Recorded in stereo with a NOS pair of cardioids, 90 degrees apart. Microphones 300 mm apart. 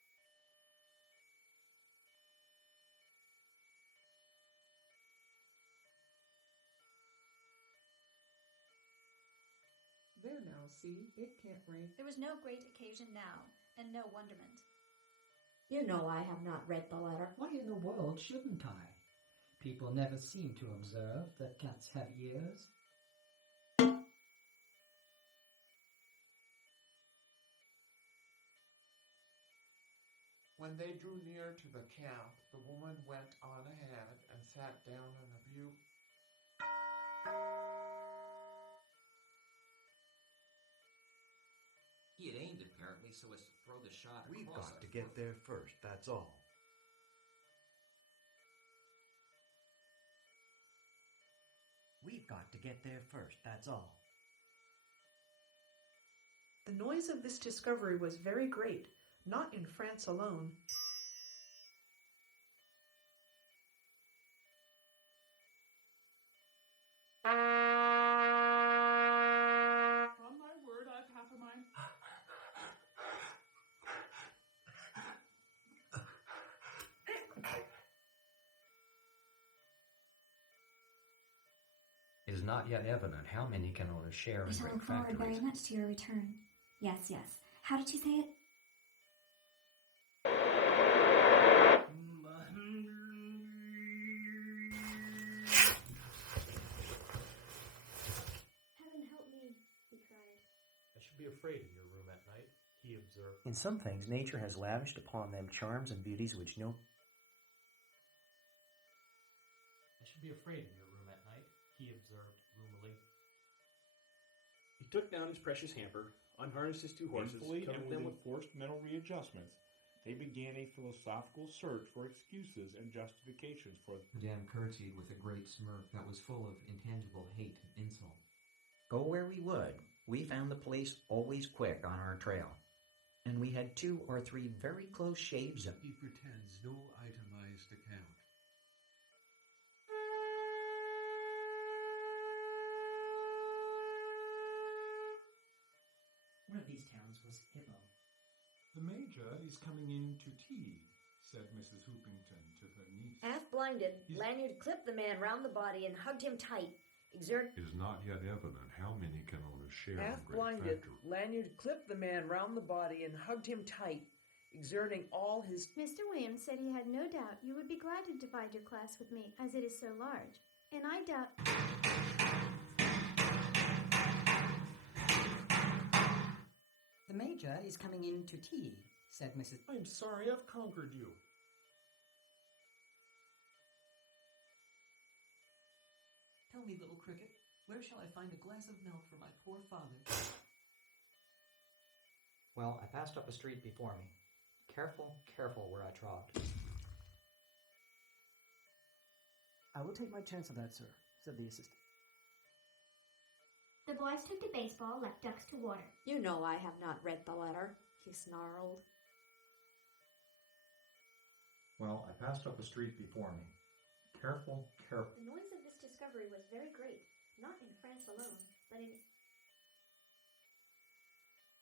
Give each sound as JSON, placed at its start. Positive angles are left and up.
{"t": 10.2, "sound": "a woman speaking", "azimuth_deg": -50, "distance_m": 0.6}
{"t": 12.0, "sound": "a woman speaking", "azimuth_deg": -50, "distance_m": 0.8}
{"t": 15.7, "sound": "a woman speaking", "azimuth_deg": -55, "distance_m": 0.8}
{"t": 17.4, "sound": "a man speaking", "azimuth_deg": -65, "distance_m": 1.4}
{"t": 23.8, "sound": "a snare drum", "azimuth_deg": 50, "distance_m": 0.5}
{"t": 30.6, "sound": "a woman speaking", "azimuth_deg": -65, "distance_m": 1.1}
{"t": 36.6, "sound": "a doorbell", "azimuth_deg": -65, "distance_m": 1.7}
{"t": 42.2, "sound": "a man speaking", "azimuth_deg": -65, "distance_m": 1.4}
{"t": 44.2, "sound": "a man speaking", "azimuth_deg": -55, "distance_m": 0.7}
{"t": 52.0, "sound": "a man speaking", "azimuth_deg": -45, "distance_m": 0.8}
{"t": 56.7, "sound": "a woman speaking", "azimuth_deg": -50, "distance_m": 0.8}
{"t": 60.7, "sound": "a bell", "azimuth_deg": -55, "distance_m": 1.0}
{"t": 67.2, "sound": "a trumpet", "azimuth_deg": -60, "distance_m": 0.6}
{"t": 70.2, "sound": "a woman speaking", "azimuth_deg": -70, "distance_m": 1.5}
{"t": 71.7, "sound": "breathing", "azimuth_deg": -55, "distance_m": 1.2}
{"t": 77.1, "sound": "a sneeze", "azimuth_deg": -50, "distance_m": 0.9}
{"t": 82.3, "sound": "a man speaking", "azimuth_deg": 65, "distance_m": 0.9}
{"t": 84.5, "sound": "a woman speaking", "azimuth_deg": -50, "distance_m": 1.0}
{"t": 90.2, "sound": "a whoosh", "azimuth_deg": 40, "distance_m": 0.5}
{"t": 91.9, "sound": "singing", "azimuth_deg": -70, "distance_m": 1.8}
{"t": 94.7, "sound": "a zipper", "azimuth_deg": -65, "distance_m": 0.8}
{"t": 98.8, "sound": "a woman speaking", "azimuth_deg": -70, "distance_m": 0.9}
{"t": 101.0, "sound": "a man speaking", "azimuth_deg": -65, "distance_m": 0.8}
{"t": 103.5, "sound": "a man speaking", "azimuth_deg": -10, "distance_m": 0.5}
{"t": 110.0, "sound": "a man speaking", "azimuth_deg": -65, "distance_m": 1.3}
{"t": 114.8, "sound": "a man speaking", "azimuth_deg": 70, "distance_m": 0.6}
{"t": 117.1, "sound": "a man speaking", "azimuth_deg": -25, "distance_m": 0.6}
{"t": 124.1, "sound": "a man speaking", "azimuth_deg": -60, "distance_m": 1.1}
{"t": 128.9, "sound": "a man speaking", "azimuth_deg": -50, "distance_m": 0.7}
{"t": 135.8, "sound": "a man speaking", "azimuth_deg": -55, "distance_m": 1.0}
{"t": 139.9, "sound": "a flute", "azimuth_deg": -65, "distance_m": 1.8}
{"t": 146.5, "sound": "a man speaking", "azimuth_deg": -70, "distance_m": 1.9}
{"t": 148.7, "sound": "a man speaking", "azimuth_deg": -65, "distance_m": 1.5}
{"t": 153.2, "sound": "a woman speaking", "azimuth_deg": -50, "distance_m": 0.7}
{"t": 157.6, "sound": "a man speaking", "azimuth_deg": -45, "distance_m": 0.9}
{"t": 160.0, "sound": "a woman speaking", "azimuth_deg": 30, "distance_m": 0.5}
{"t": 165.8, "sound": "a woman speaking", "azimuth_deg": 60, "distance_m": 0.7}
{"t": 171.4, "sound": "hammering", "azimuth_deg": -70, "distance_m": 1.5}
{"t": 177.1, "sound": "a man speaking", "azimuth_deg": 50, "distance_m": 0.7}
{"t": 179.7, "sound": "a man speaking", "azimuth_deg": -50, "distance_m": 0.8}
{"t": 186.5, "sound": "a man speaking", "azimuth_deg": -50, "distance_m": 0.9}
{"t": 190.1, "sound": "a whoosh", "azimuth_deg": -60, "distance_m": 0.8}
{"t": 192.6, "sound": "a man speaking", "azimuth_deg": -70, "distance_m": 0.8}
{"t": 196.3, "sound": "a pop", "azimuth_deg": 65, "distance_m": 0.6}
{"t": 199.7, "sound": "a man speaking", "azimuth_deg": -10, "distance_m": 0.6}
{"t": 203.9, "sound": "a woman speaking", "azimuth_deg": -70, "distance_m": 1.7}
{"t": 206.1, "sound": "a woman speaking", "azimuth_deg": 65, "distance_m": 0.7}
{"t": 211.8, "sound": "a man speaking", "azimuth_deg": -65, "distance_m": 1.8}
{"t": 215.2, "sound": "a woman speaking", "azimuth_deg": -65, "distance_m": 0.8}
{"t": 218.0, "sound": "keys jangling", "azimuth_deg": -70, "distance_m": 2.0}